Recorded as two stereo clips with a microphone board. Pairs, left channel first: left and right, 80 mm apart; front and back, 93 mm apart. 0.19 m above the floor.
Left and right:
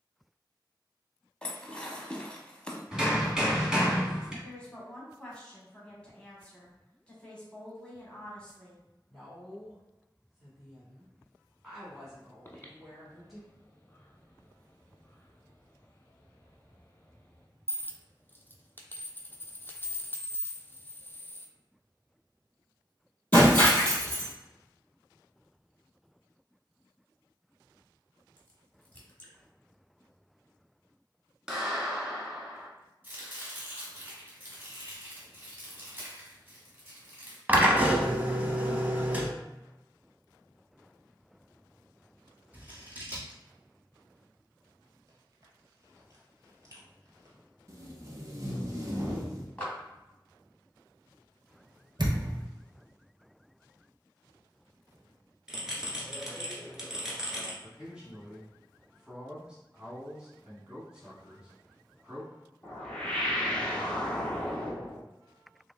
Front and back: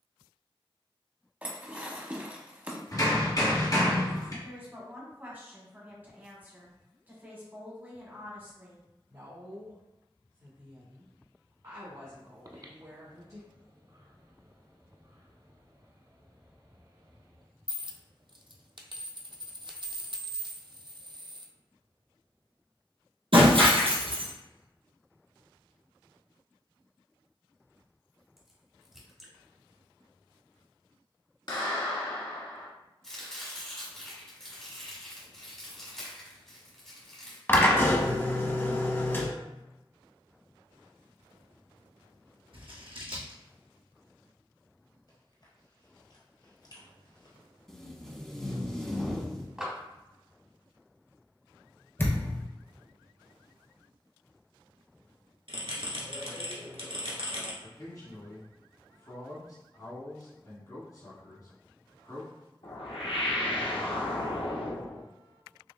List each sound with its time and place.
1.4 s dishes clattering: 140° left, 0.6 m
2.9 s hammering: 15° right, 1.6 m
4.4 s a woman speaking: 145° left, 1.0 m
9.1 s a woman speaking: straight behind, 1.3 m
12.4 s breathing: 145° left, 0.6 m
17.7 s a dropped coin: 155° left, 0.6 m
23.3 s breaking glass: 165° left, 1.8 m
28.4 s a crack: 100° left, 1.1 m
31.5 s a clap: 10° right, 1.2 m
33.0 s chopping: 75° right, 1.6 m
37.5 s a drill: 40° right, 0.6 m
42.5 s scissors: 160° right, 1.6 m
45.1 s chewing: 40° right, 1.4 m
47.7 s tape being pulled: 80° right, 0.9 m
49.6 s a clap: 110° left, 1.2 m
52.0 s a thud: 65° right, 1.0 m
55.5 s a bell: 175° right, 1.2 m
57.6 s a man speaking: 15° right, 1.7 m
62.6 s a whoosh: 15° left, 1.0 m